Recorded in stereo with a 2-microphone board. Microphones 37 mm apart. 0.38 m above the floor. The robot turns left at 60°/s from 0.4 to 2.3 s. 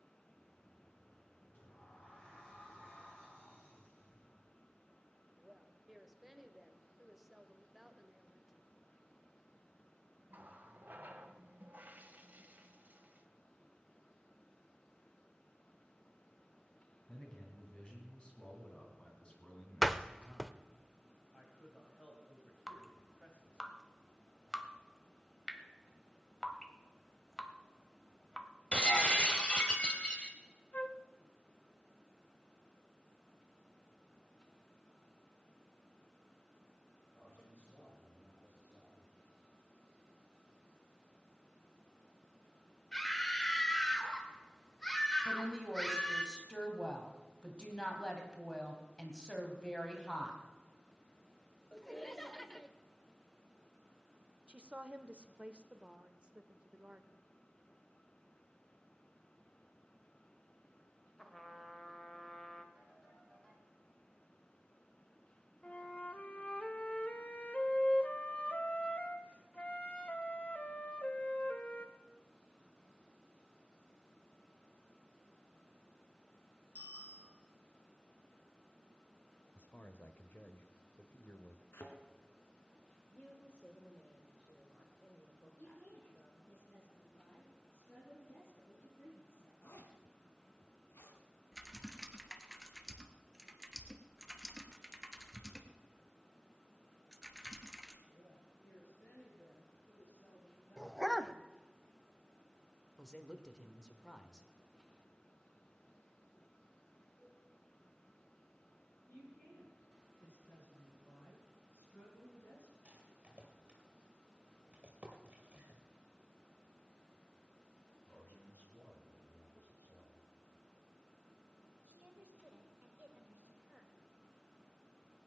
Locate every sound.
1.5 s a sliding door: 75° left, 4 m; by 4.6 s 30° left, 4 m
5.4 s a woman speaking: 5° right (ahead or behind), 1.1 m
10.3 s a running tap: 50° right (ahead or behind), 1.4 m
17.1 s a man speaking: 25° left (ahead or behind), 3.5 m
19.8 s a door slam: centre (ahead or behind), 0.5 m
21.3 s a man speaking: 30° left (ahead or behind), 2.5 m
22.7 s dripping: 10° left (ahead or behind), 0.9 m
28.7 s breaking glass: 30° left (ahead or behind), 1.3 m
30.7 s a flute: 40° left (ahead or behind), 0.5 m
37.1 s a man speaking: 70° left (ahead or behind), 8 m
42.9 s a scream: 20° left (ahead or behind), 1.4 m
45.2 s a woman speaking: 20° left (ahead or behind), 3 m
51.7 s laughter: 20° left (ahead or behind), 0.8 m
54.5 s a woman speaking: 30° right (ahead or behind), 0.9 m
61.2 s a trumpet: 10° left (ahead or behind), 1.3 m
62.8 s a ringtone: 20° left (ahead or behind), 6.5 m
65.6 s a flute: 35° left (ahead or behind), 0.9 m
76.8 s a bicycle bell: 30° left (ahead or behind), 4.5 m
79.5 s a man speaking: 45° left (ahead or behind), 1.2 m
81.7 s a thud: 75° left (ahead or behind), 2 m
83.1 s a woman speaking: 40° left (ahead or behind), 1.7 m
85.5 s a woman speaking: 80° left, 5 m
89.6 s a zipper: 70° left (ahead or behind), 2 m
91.5 s typing on a keyboard: centre (ahead or behind), 1.4 m
98.1 s a woman speaking: 40° left (ahead or behind), 2.5 m
100.8 s a dog barking: 5° left (ahead or behind), 0.6 m
103.0 s a man speaking: 20° left (ahead or behind), 1.4 m
107.2 s a cowbell: 45° left (ahead or behind), 9 m
109.1 s a woman speaking: 75° left (ahead or behind), 6 m
112.8 s a rattle: 35° right (ahead or behind), 2.5 m
118.1 s a man speaking: 45° left (ahead or behind), 5 m
121.8 s a woman speaking: 40° right (ahead or behind), 1.8 m